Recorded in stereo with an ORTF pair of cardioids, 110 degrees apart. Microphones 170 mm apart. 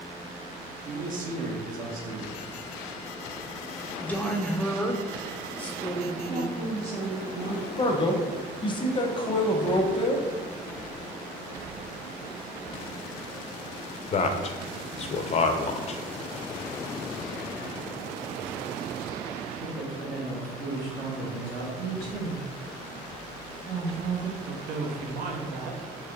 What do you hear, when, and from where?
0.8 s a man speaking: 50° right, 1.1 m
4.0 s a woman speaking: 10° left, 0.6 m
6.3 s a woman speaking: 50° right, 1.2 m
7.8 s a man speaking: 30° left, 0.7 m
14.1 s a man speaking: 40° left, 0.6 m
19.6 s a man speaking: 60° right, 1.9 m
21.8 s a woman speaking: 70° right, 1.4 m
24.4 s a woman speaking: 60° right, 0.9 m